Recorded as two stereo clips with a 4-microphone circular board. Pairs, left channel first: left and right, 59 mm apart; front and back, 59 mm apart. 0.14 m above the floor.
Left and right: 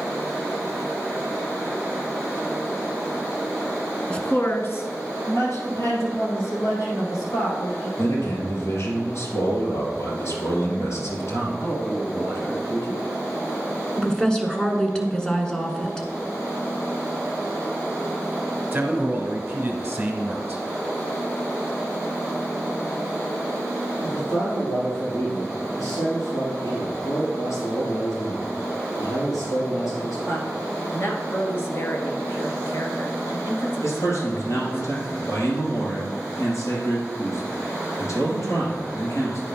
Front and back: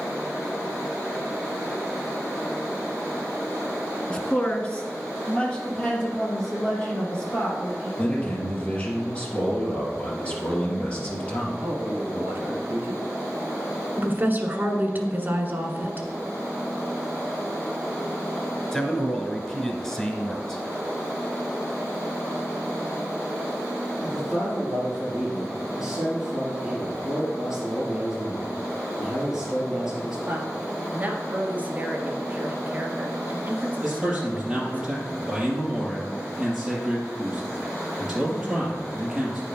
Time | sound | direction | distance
4.1 | a woman speaking | 40° left | 1.2 m
8.0 | a man speaking | 60° left | 3.5 m
11.6 | a man speaking | 130° left | 3 m
14.0 | a woman speaking | 160° left | 1.5 m
18.7 | a man speaking | 55° right | 1.3 m
24.0 | a man speaking | 95° left | 3.5 m
30.3 | a woman speaking | 120° left | 2.0 m
33.8 | a man speaking | 95° left | 3.5 m